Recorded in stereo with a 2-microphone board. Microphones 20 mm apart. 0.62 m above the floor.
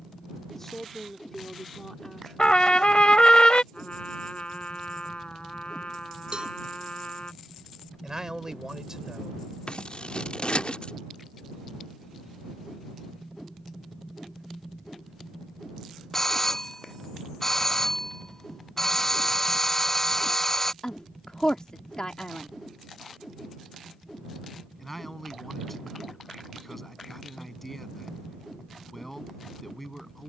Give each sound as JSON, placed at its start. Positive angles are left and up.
{"t": 0.6, "sound": "a woman speaking", "side_deg": 20}
{"t": 2.4, "sound": "a trumpet", "side_deg": 55}
{"t": 3.7, "sound": "a trumpet", "side_deg": 65}
{"t": 6.3, "sound": "a cowbell", "side_deg": -50}
{"t": 8.0, "sound": "a man speaking", "side_deg": -25}
{"t": 9.7, "sound": "scissors", "side_deg": 55}
{"t": 16.1, "sound": "a doorbell", "side_deg": 20}
{"t": 20.8, "sound": "a woman speaking", "side_deg": 40}
{"t": 24.8, "sound": "a man speaking", "side_deg": 15}